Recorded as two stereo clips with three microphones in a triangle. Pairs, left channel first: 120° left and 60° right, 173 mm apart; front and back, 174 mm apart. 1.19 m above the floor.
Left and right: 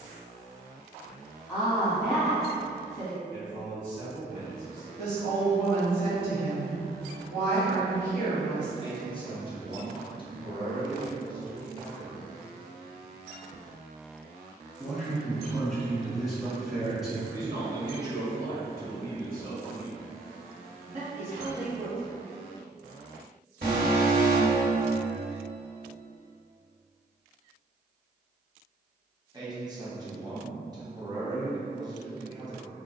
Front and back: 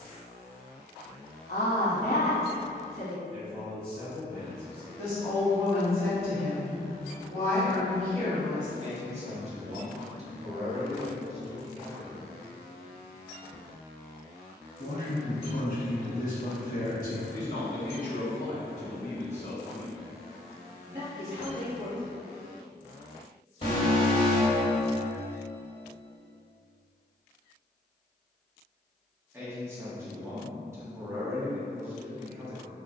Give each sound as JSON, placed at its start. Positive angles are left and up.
{"t": 1.5, "sound": "a woman speaking", "azimuth_deg": 30, "distance_m": 0.9}
{"t": 3.3, "sound": "a man speaking", "azimuth_deg": -80, "distance_m": 1.9}
{"t": 5.0, "sound": "a woman speaking", "azimuth_deg": -50, "distance_m": 1.4}
{"t": 8.8, "sound": "a man speaking", "azimuth_deg": 165, "distance_m": 0.8}
{"t": 14.8, "sound": "a man speaking", "azimuth_deg": 30, "distance_m": 1.1}
{"t": 17.3, "sound": "a man speaking", "azimuth_deg": -40, "distance_m": 1.4}
{"t": 20.9, "sound": "a man speaking", "azimuth_deg": -105, "distance_m": 1.4}
{"t": 23.6, "sound": "an alarm", "azimuth_deg": -55, "distance_m": 1.8}
{"t": 29.3, "sound": "a man speaking", "azimuth_deg": -115, "distance_m": 0.7}